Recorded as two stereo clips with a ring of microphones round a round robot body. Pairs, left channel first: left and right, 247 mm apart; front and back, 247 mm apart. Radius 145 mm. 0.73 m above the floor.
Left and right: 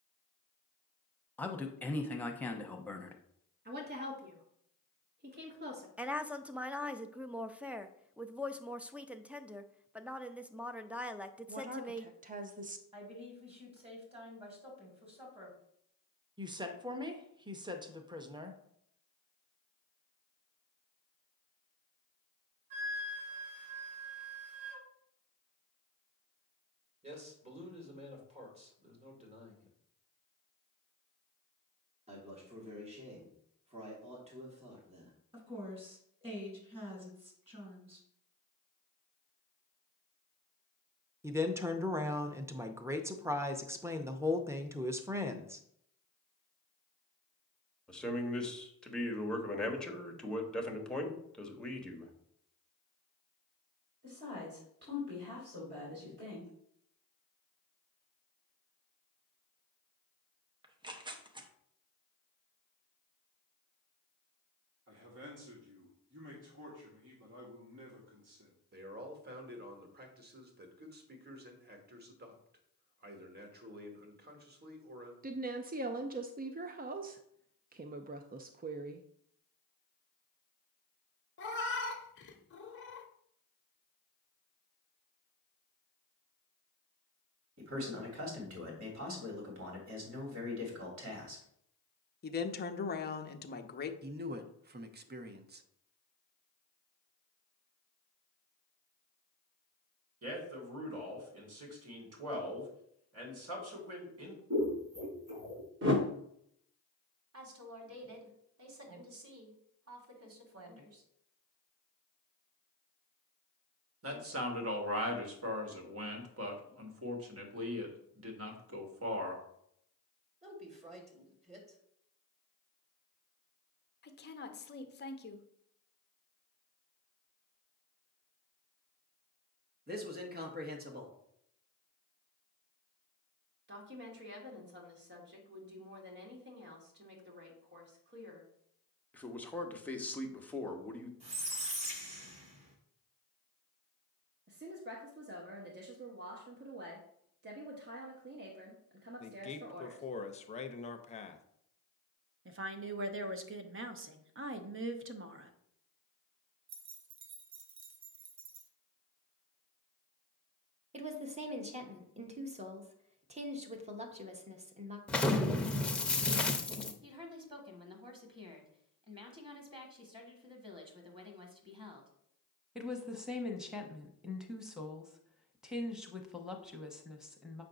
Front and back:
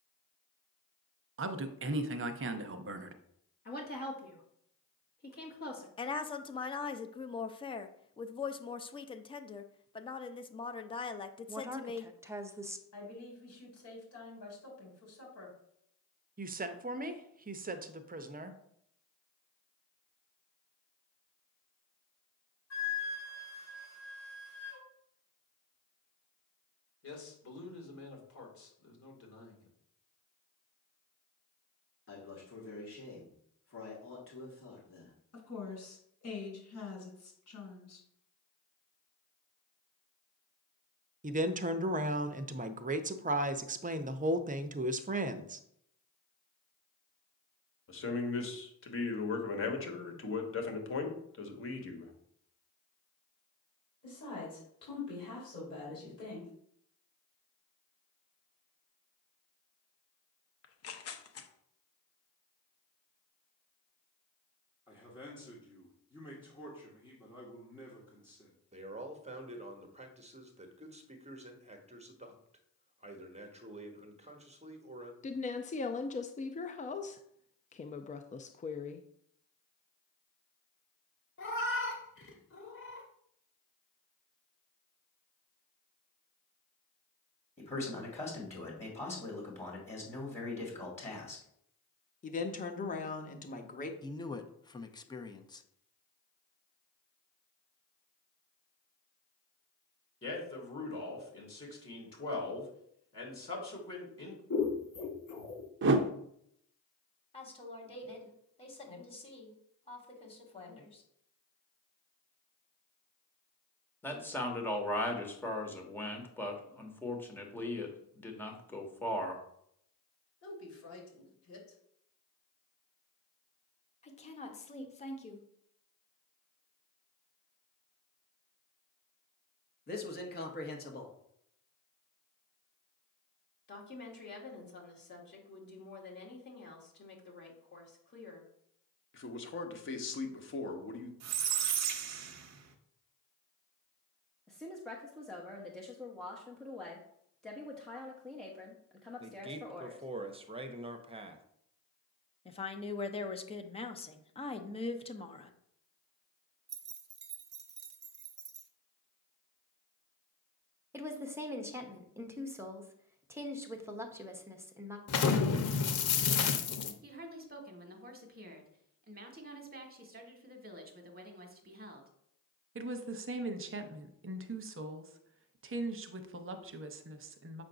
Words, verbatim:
I will do anything I can to help Bernard. And as unto mine eyes it grew more fair, with voice more sweet and tender, but not in this modern dialect, it What said to me, architect has this? I believe we should save time by stopping for supper. You sent for me? He said to the prisoner. Yes, Balloon is a man of parts. There's no denying it. I blush for very shame, for I ought to have thought of that. Of course, age has its charms. He then turned around and to my great surprise explained the whole thing to his friends. Assuming this to be the work of an amateur, to what definite point does it lead you? Besides, 'twon't be half so bad as you think. I have answered you. You may torture me, but I will never consent. They are all founded on the practices that good speakers and actors adopt, either naturally and unconsciously or... Un- Did Nancy Ellen just leave your house? Came a breathless query. A person unaccustomed to it may possibly look upon it as no very difficult task. He then turned around and to my great... He knew it from experience. Death of Rudolph in sixteen twelve and subsequent... In- As to Lord David, they sent him to sea, off the coast of Flanders. That sounded all right as far as it went, but unfortunately it did not go far. Don't be frightened, Pitt. I cannot sleep, thank you. This was incomprehensible. Documentary evidence on this subject would do more than anything else to make the right course clear. If it was hard to face sleep before, what do you... As soon as breakfast was over and the dishes were washed and put away, Debbie would tie on a clean apron and come upstairs for orders. They gaped before us, right in our path. If I knew where there was good mousing, I'd move tomorrow. It was the same enchantment in two souls, tinged with voluptuousness and mock. He'd hardly spoken when the horse appeared, and mounting on his back she started for the village where the wedding was to be held. It was the same enchantment in two souls, tinged with voluptuousness and mock.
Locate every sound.
1.4 s a man speaking: 170° left, 0.7 m
3.6 s a woman speaking: 45° right, 1.7 m
6.0 s a woman speaking: 15° right, 0.5 m
11.5 s a woman speaking: 110° right, 0.8 m
12.9 s a woman speaking: 25° right, 3 m
16.4 s a woman speaking: 150° right, 0.7 m
22.7 s a flute: 30° right, 3.5 m
27.0 s a man speaking: 25° right, 2.5 m
32.1 s a man speaking: 25° right, 1.8 m
35.3 s a woman speaking: 20° right, 3 m
41.2 s a woman speaking: 160° right, 0.6 m
47.9 s a man speaking: 5° left, 1.4 m
54.0 s a woman speaking: 45° right, 3.5 m
60.6 s tearing paper: 20° right, 0.8 m
64.9 s a man speaking: 70° right, 1.6 m
68.7 s a man speaking: 125° right, 1.2 m
75.2 s a woman speaking: 50° right, 0.5 m
81.4 s a cat meowing: 50° left, 0.9 m
87.6 s a man speaking: 60° right, 2.5 m
92.2 s a woman speaking: 50° left, 0.8 m
94.0 s a man speaking: 65° right, 0.8 m
100.2 s a man speaking: 65° right, 2.5 m
104.5 s scissors: 30° right, 4 m
105.8 s a whoosh: 140° right, 0.6 m
107.3 s a woman speaking: 65° right, 2 m
114.0 s a man speaking: 80° right, 1.5 m
120.4 s a woman speaking: 25° right, 2.5 m
124.0 s a woman speaking: 55° left, 0.9 m
129.9 s a man speaking: 45° right, 1.6 m
133.7 s a woman speaking: 45° right, 2 m
139.1 s a man speaking: 10° left, 1.1 m
141.2 s a squeak: 160° right, 0.7 m
144.5 s a woman speaking: 90° right, 1.1 m
149.2 s a man speaking: 130° left, 0.6 m
152.4 s a woman speaking: 65° right, 0.9 m
156.7 s keys jangling: 130° right, 0.8 m
160.9 s a woman speaking: 110° right, 1.0 m
165.1 s an explosion: 5° left, 0.5 m
167.0 s a woman speaking: 150° right, 1.3 m
172.8 s a woman speaking: 175° right, 0.8 m